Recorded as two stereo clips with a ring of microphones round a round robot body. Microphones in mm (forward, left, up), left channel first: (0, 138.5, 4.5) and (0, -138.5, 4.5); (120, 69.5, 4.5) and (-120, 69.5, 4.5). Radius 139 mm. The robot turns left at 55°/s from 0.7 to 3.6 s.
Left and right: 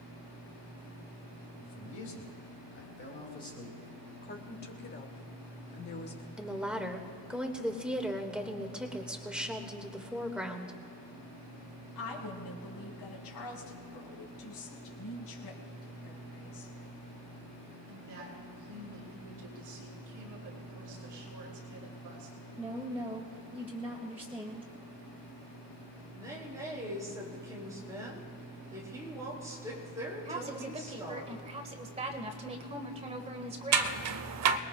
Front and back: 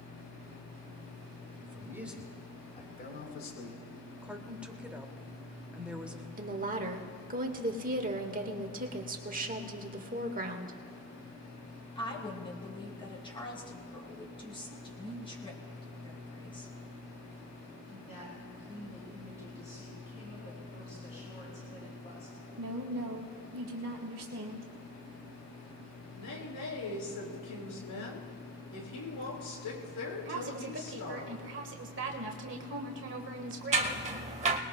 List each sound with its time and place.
1.6 s a man speaking: 120° left, 2.5 m; by 3.8 s 10° left, 2.5 m
4.2 s a woman speaking: 100° left, 1.5 m
6.4 s a woman speaking: 175° right, 1.3 m
11.9 s a woman speaking: 70° left, 6.5 m
17.9 s a woman speaking: 70° right, 5 m
22.6 s a woman speaking: 170° right, 1.6 m
26.1 s a woman speaking: 10° right, 4.5 m
30.2 s a woman speaking: 155° right, 1.3 m
33.7 s scissors: 115° right, 0.7 m